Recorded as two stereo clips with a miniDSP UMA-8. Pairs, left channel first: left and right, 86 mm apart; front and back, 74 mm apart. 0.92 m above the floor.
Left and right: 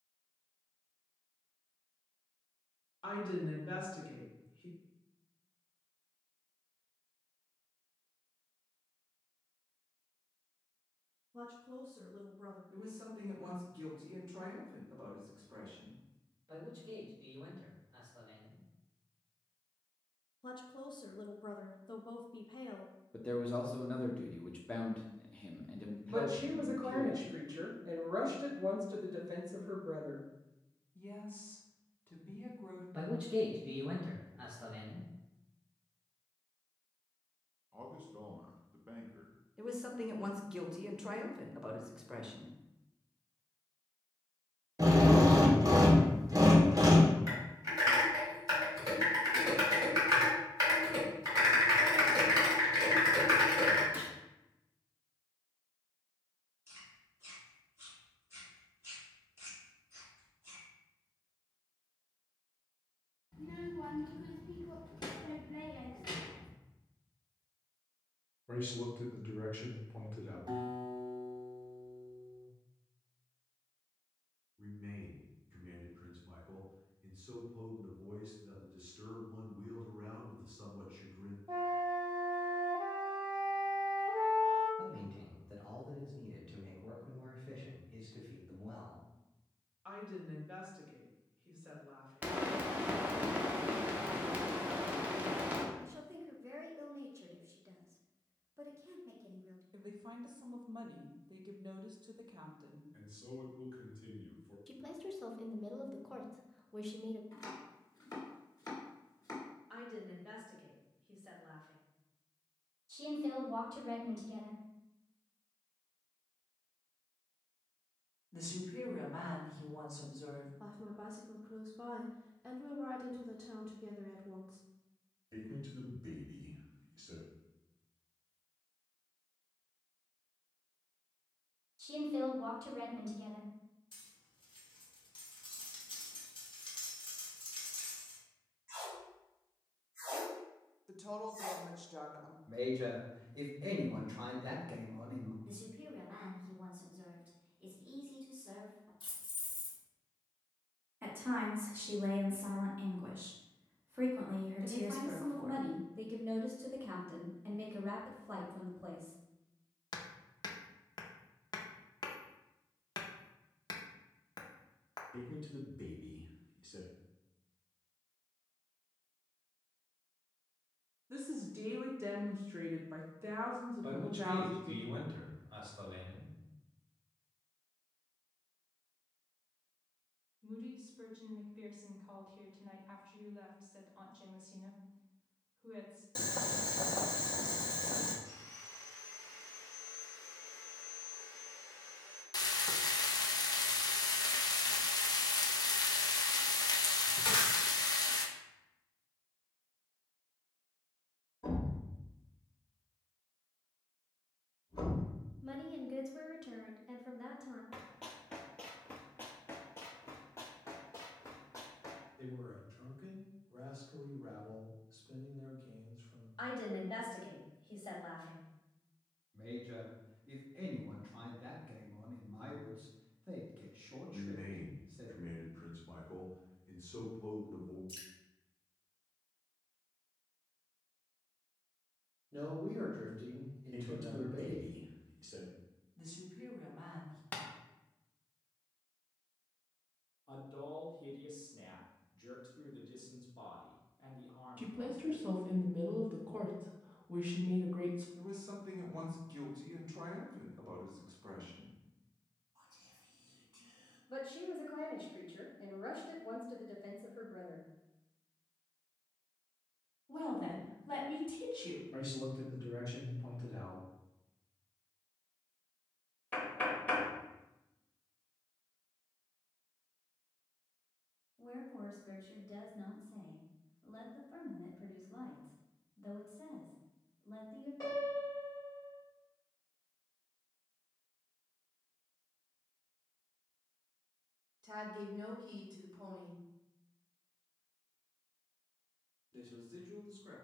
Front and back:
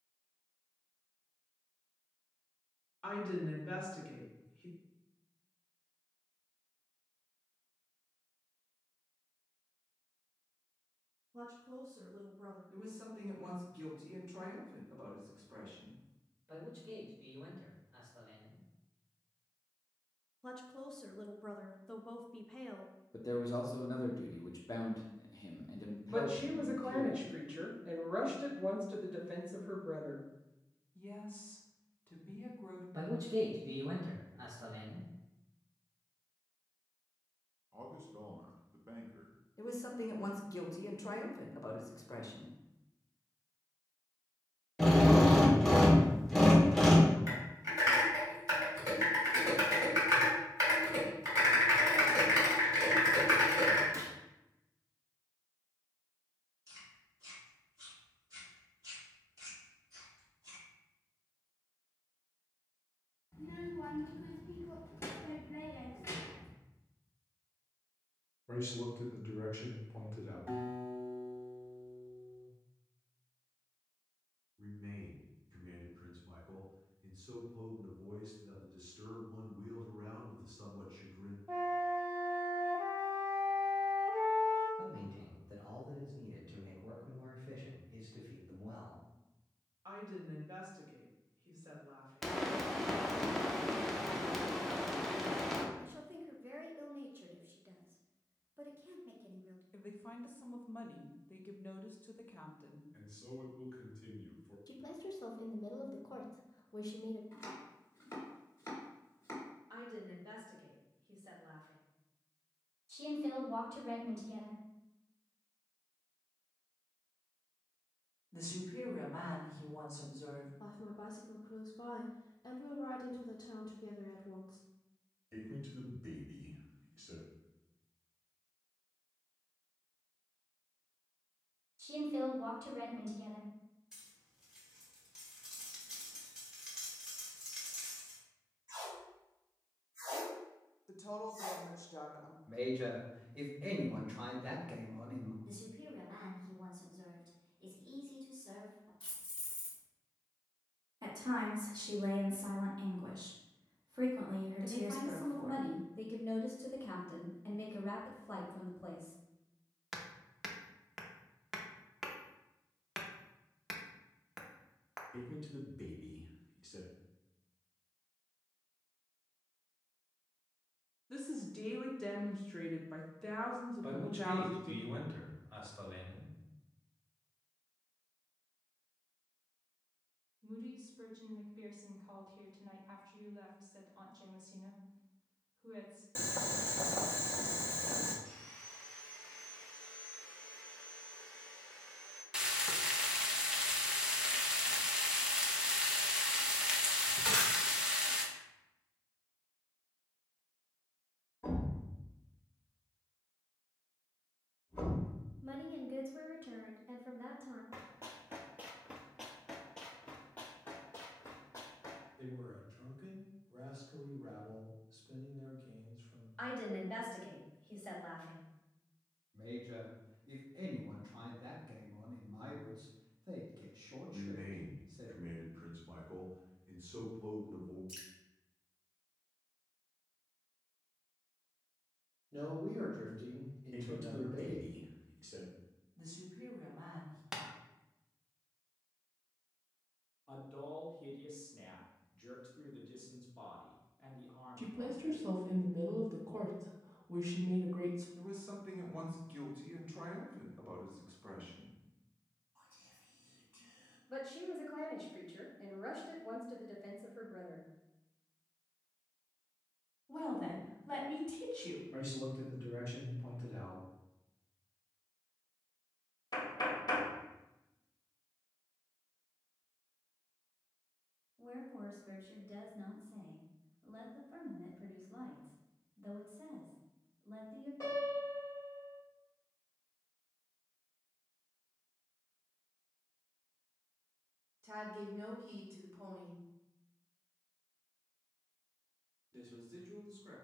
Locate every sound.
3.0 s a woman speaking: 75° left, 1.6 m
11.3 s a woman speaking: 150° right, 0.9 m
12.7 s a woman speaking: 135° right, 1.8 m
16.5 s a man speaking: 130° right, 1.8 m
20.4 s a woman speaking: 80° left, 0.6 m
23.1 s a man speaking: 15° left, 0.5 m
26.1 s a woman speaking: 110° right, 1.1 m
30.9 s a woman speaking: 40° left, 1.0 m
32.9 s a man speaking: 160° right, 0.7 m
37.7 s a man speaking: 150° right, 0.6 m
39.6 s a woman speaking: 10° right, 0.7 m
44.8 s a drill: 85° right, 0.7 m
47.3 s typing on a keyboard: 135° right, 1.9 m
53.9 s a gunshot: 150° right, 0.7 m
56.7 s chewing: 145° right, 1.8 m
63.3 s a child speaking: 55° left, 1.3 m
68.5 s a man speaking: 35° left, 1.1 m
70.5 s a guitar: 120° right, 1.0 m
74.6 s a man speaking: 155° right, 2.5 m
81.5 s a flute: 120° right, 0.9 m
84.8 s a man speaking: 175° right, 1.5 m
89.8 s a woman speaking: 165° right, 1.4 m
92.2 s a pop: 80° right, 0.7 m
95.8 s a woman speaking: 130° right, 0.7 m
99.7 s a woman speaking: 65° right, 0.6 m
102.9 s a man speaking: 80° left, 1.9 m
104.7 s a woman speaking: straight ahead, 0.7 m
107.3 s chopping: 50° left, 1.6 m
109.7 s a woman speaking: 170° right, 1.5 m
112.9 s a woman speaking: 130° right, 1.9 m
118.3 s a woman speaking: 45° left, 1.5 m
120.6 s a woman speaking: 5° right, 0.5 m
125.3 s a man speaking: 130° right, 2 m
131.8 s a woman speaking: 135° right, 1.8 m
133.9 s cutlery clinking: 100° left, 1.1 m
138.7 s tape being pulled: 155° right, 2 m
140.9 s a woman speaking: straight ahead, 0.6 m
142.5 s a man speaking: 110° right, 1.2 m
145.4 s a woman speaking: 160° right, 2 m
149.0 s keys jangling: 75° left, 1.1 m
151.0 s a woman speaking: 155° right, 1.3 m
154.6 s a woman speaking: 40° right, 0.8 m
159.9 s hammering: 95° left, 0.6 m
165.1 s a man speaking: 90° left, 1.7 m
171.1 s a woman speaking: 75° right, 0.6 m
173.8 s a man speaking: 120° right, 1.4 m
180.4 s a woman speaking: 165° right, 1.5 m
186.2 s boiling: 60° left, 0.6 m
188.2 s sawing: 70° left, 0.9 m
192.3 s frying: 105° left, 0.5 m
197.2 s breaking glass: 85° left, 1.3 m
201.4 s a thud: 60° left, 1.2 m
205.4 s a woman speaking: 165° right, 0.7 m
207.7 s running footsteps: straight behind, 1.1 m; by 212.0 s 40° left, 1.8 m
212.2 s a man speaking: 140° right, 2 m
216.4 s a woman speaking: 70° left, 1.8 m
219.3 s a man speaking: 160° right, 1.2 m
224.1 s a man speaking: 140° left, 1.2 m
227.9 s dripping: 105° right, 1.5 m
232.3 s a man speaking: 150° right, 1.8 m
233.7 s a man speaking: 130° right, 1.6 m
236.0 s a woman speaking: 175° right, 1.6 m
237.3 s tapping: 115° left, 0.6 m
240.3 s a man speaking: 75° left, 1.3 m
244.6 s a woman speaking: 155° right, 1.0 m
248.2 s a woman speaking: 115° right, 1.3 m
252.6 s whispering: 120° right, 1.9 m
254.1 s a woman speaking: 85° left, 1.6 m
260.1 s a woman speaking: 80° left, 1.9 m
261.9 s a man speaking: 50° left, 1.4 m
266.3 s knocking: 20° left, 1.0 m
271.4 s a woman speaking: 135° left, 1.2 m
277.8 s a piano: 45° left, 1.6 m
284.6 s a woman speaking: 125° right, 1.3 m
289.3 s a man speaking: 135° right, 1.9 m